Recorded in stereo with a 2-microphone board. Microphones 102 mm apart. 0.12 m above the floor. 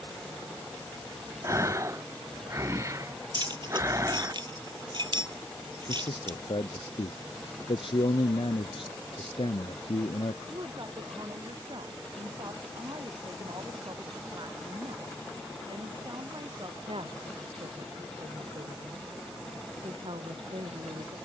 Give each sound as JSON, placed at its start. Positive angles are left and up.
{"t": 1.4, "sound": "a gasp", "side_deg": -30}
{"t": 3.3, "sound": "keys jangling", "side_deg": -50}
{"t": 5.9, "sound": "a man speaking", "side_deg": 65}
{"t": 10.5, "sound": "a woman speaking", "side_deg": -50}
{"t": 16.9, "sound": "a woman speaking", "side_deg": -65}